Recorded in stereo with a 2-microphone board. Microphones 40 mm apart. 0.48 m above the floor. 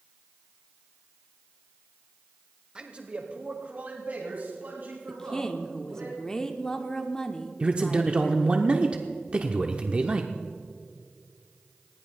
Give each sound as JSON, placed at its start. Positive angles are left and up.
{"t": 2.8, "sound": "a man speaking", "side_deg": -25, "distance_m": 1.2}
{"t": 5.1, "sound": "a woman speaking", "side_deg": 15, "distance_m": 1.1}
{"t": 7.6, "sound": "a man speaking", "side_deg": -30, "distance_m": 0.9}